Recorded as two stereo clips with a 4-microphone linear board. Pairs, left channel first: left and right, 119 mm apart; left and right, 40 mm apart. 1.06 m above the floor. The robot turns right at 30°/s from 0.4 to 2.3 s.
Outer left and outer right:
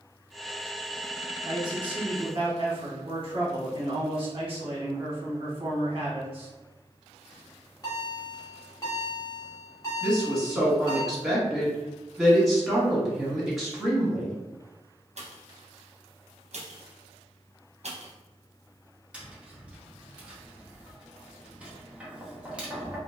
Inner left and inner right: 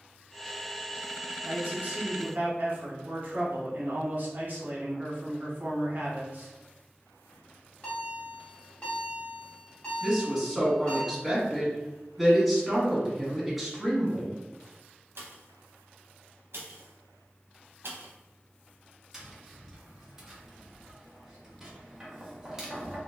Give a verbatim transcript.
I had succeeded without effort or trouble in almost isolating her from her former habits. This was so unexpected that it startled him extremely.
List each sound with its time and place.
1.4 s a man speaking: 35° right (ahead or behind), 1.1 m; by 6.5 s 50° right (ahead or behind), 1.1 m
7.3 s a bell: 30° left (ahead or behind), 1.2 m
10.0 s a woman speaking: centre (ahead or behind), 1.4 m
15.2 s a pop: 70° right (ahead or behind), 0.7 m
19.1 s tapping: 10° right (ahead or behind), 0.9 m